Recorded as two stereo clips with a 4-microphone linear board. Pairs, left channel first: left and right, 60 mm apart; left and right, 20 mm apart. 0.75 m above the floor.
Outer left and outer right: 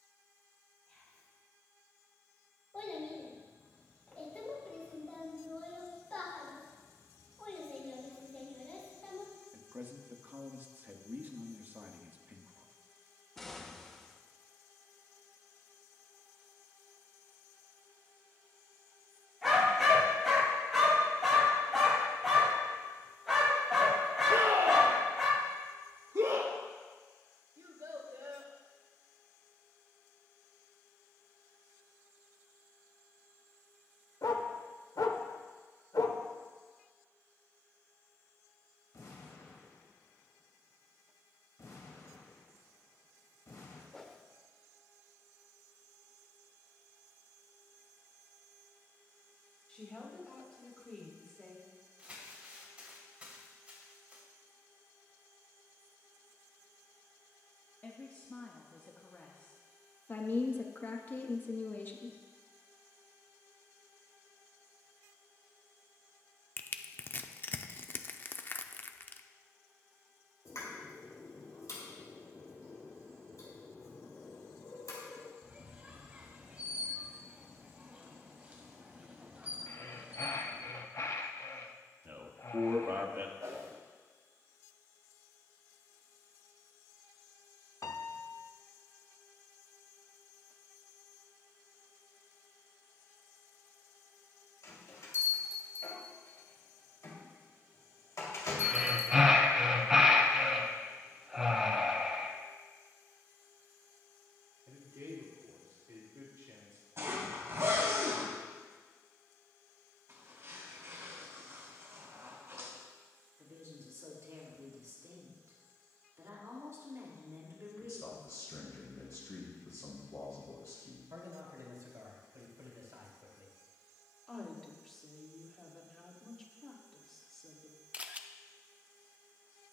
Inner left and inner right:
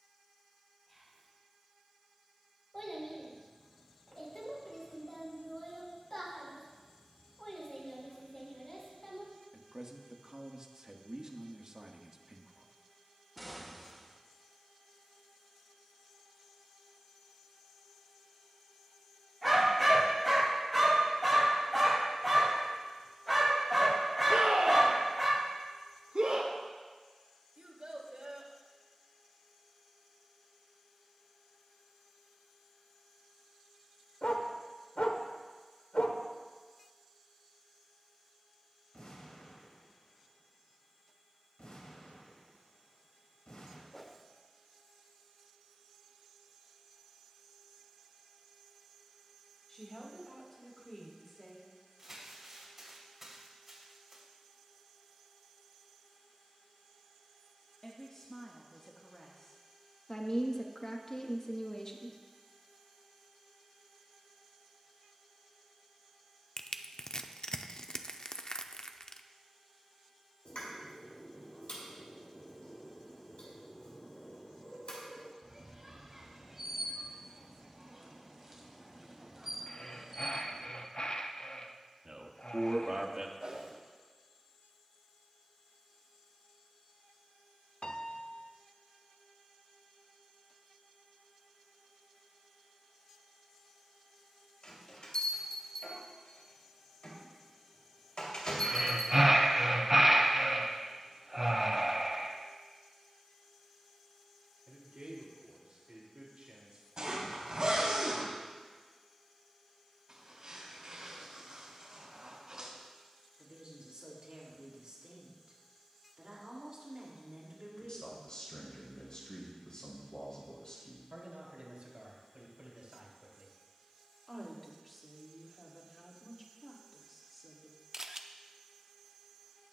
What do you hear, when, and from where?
0.9 s whispering: 20° left (ahead or behind), 3 m
2.7 s a child speaking: 20° left (ahead or behind), 3.5 m
9.5 s a man speaking: 35° right (ahead or behind), 1.0 m
13.4 s an explosion: 5° left (ahead or behind), 0.7 m
19.4 s a dog barking: 5° right (ahead or behind), 5.5 m
24.3 s a scream: 60° right (ahead or behind), 2 m
27.6 s a child speaking: 75° right (ahead or behind), 2 m
34.2 s a dog barking: 80° left, 0.9 m
38.9 s an explosion: 75° left (ahead or behind), 2 m
43.9 s a whoosh: 10° left (ahead or behind), 0.9 m
49.7 s a woman speaking: 15° left (ahead or behind), 3 m
52.0 s crumpling: 20° right (ahead or behind), 3 m
57.8 s a woman speaking: 30° left (ahead or behind), 1.0 m
60.1 s a woman speaking: 35° left (ahead or behind), 0.9 m
66.6 s crushing: 35° left (ahead or behind), 0.5 m
70.5 s a pop: 65° left (ahead or behind), 3 m
75.4 s a squeak: 25° right (ahead or behind), 2 m
79.7 s breathing: 50° left (ahead or behind), 0.7 m
82.0 s a man speaking: 45° right (ahead or behind), 1.2 m
83.4 s a whoosh: 65° right (ahead or behind), 3 m
87.8 s a piano: 75° left (ahead or behind), 0.6 m
94.6 s a bell: 60° left (ahead or behind), 2 m
98.6 s breathing: 5° right (ahead or behind), 1.5 m
104.7 s a man speaking: 60° right (ahead or behind), 1.9 m
107.0 s a zipper: 50° right (ahead or behind), 3 m
113.4 s a woman speaking: 55° right (ahead or behind), 2 m
117.8 s a man speaking: 60° left (ahead or behind), 4 m
121.1 s a man speaking: 70° right (ahead or behind), 3 m
124.3 s a woman speaking: 10° left (ahead or behind), 1.9 m
127.9 s a camera shutter: 25° right (ahead or behind), 0.6 m